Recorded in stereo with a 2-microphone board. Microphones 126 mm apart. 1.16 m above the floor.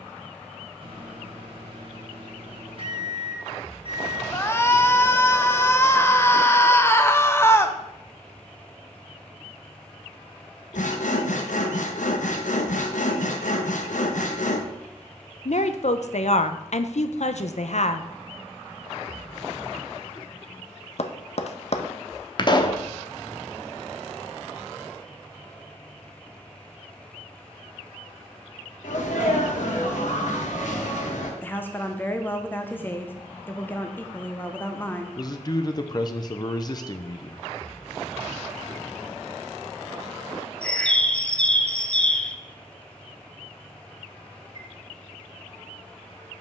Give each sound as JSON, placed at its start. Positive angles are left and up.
{"t": 0.8, "sound": "a microwave", "side_deg": -45, "distance_m": 2.5}
{"t": 4.3, "sound": "a shout", "side_deg": 20, "distance_m": 0.7}
{"t": 10.7, "sound": "sawing", "side_deg": 85, "distance_m": 0.9}
{"t": 15.4, "sound": "a woman speaking", "side_deg": 65, "distance_m": 0.6}
{"t": 21.0, "sound": "tapping", "side_deg": 60, "distance_m": 0.6}
{"t": 22.4, "sound": "a pop", "side_deg": 35, "distance_m": 0.7}
{"t": 28.8, "sound": "a sneeze", "side_deg": 80, "distance_m": 2.0}
{"t": 31.4, "sound": "a woman speaking", "side_deg": 15, "distance_m": 0.9}
{"t": 35.2, "sound": "a man speaking", "side_deg": 30, "distance_m": 0.6}
{"t": 40.6, "sound": "a bird", "side_deg": 10, "distance_m": 0.5}
{"t": 44.5, "sound": "a chime", "side_deg": 45, "distance_m": 3.0}